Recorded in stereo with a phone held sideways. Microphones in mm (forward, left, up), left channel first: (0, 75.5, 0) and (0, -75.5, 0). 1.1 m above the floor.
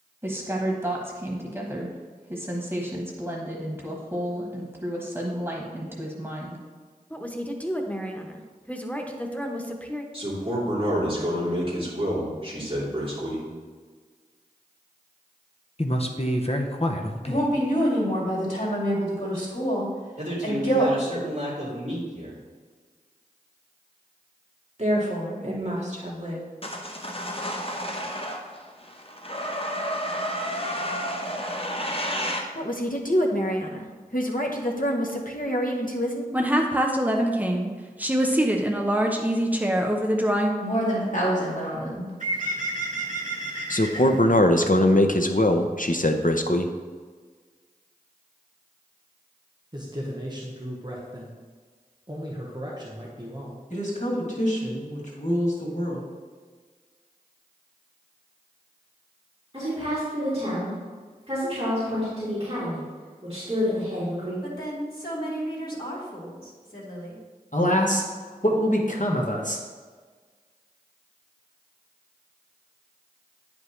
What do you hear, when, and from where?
0.2 s a woman speaking: 15° right (ahead or behind), 1.0 m
7.1 s a woman speaking: 10° left (ahead or behind), 0.8 m
10.1 s a man speaking: 40° right (ahead or behind), 3 m
15.8 s a man speaking: 45° left (ahead or behind), 0.7 m
17.3 s a woman speaking: 60° left (ahead or behind), 2 m
20.2 s a man speaking: 50° right (ahead or behind), 3 m
24.8 s a woman speaking: 50° right (ahead or behind), 1.8 m
26.6 s sawing: 40° left (ahead or behind), 0.7 m
32.5 s a woman speaking: 65° left (ahead or behind), 1.0 m
36.3 s a woman speaking: 10° right (ahead or behind), 0.7 m
40.6 s a woman speaking: 55° left (ahead or behind), 1.9 m
42.2 s a bird: 55° right (ahead or behind), 1.0 m
43.7 s a man speaking: 60° left (ahead or behind), 0.6 m
49.7 s a man speaking: 30° right (ahead or behind), 1.1 m
53.7 s a woman speaking: 55° left (ahead or behind), 2.0 m
59.5 s a woman speaking: 30° right (ahead or behind), 3.5 m
64.4 s a woman speaking: 85° left, 2 m
67.5 s a man speaking: 60° left (ahead or behind), 1.2 m